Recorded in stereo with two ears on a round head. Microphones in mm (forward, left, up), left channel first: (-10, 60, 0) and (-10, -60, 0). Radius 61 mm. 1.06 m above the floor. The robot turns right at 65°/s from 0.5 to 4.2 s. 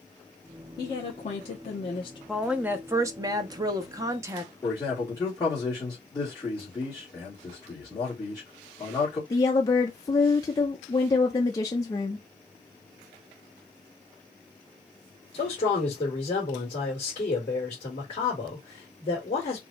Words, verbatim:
He had acquainted the minister. Following that first mad thrill of contact. For example, the two propositions, this tree is a beech and this tree is not a beech, are not... Co the yellow bird flew to the window of the magician's room. So strong is the resemblance Ioskia bears to Makabo that what has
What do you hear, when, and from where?
0.8 s a woman speaking: 40° left, 0.9 m; by 2.2 s 130° left, 0.9 m
2.3 s a woman speaking: 5° right (ahead or behind), 0.6 m; by 4.5 s 20° right (ahead or behind), 0.6 m
4.6 s a man speaking: 25° left (ahead or behind), 2.5 m
9.3 s a woman speaking: 25° left (ahead or behind), 0.6 m
15.3 s a man speaking: 40° left (ahead or behind), 2.5 m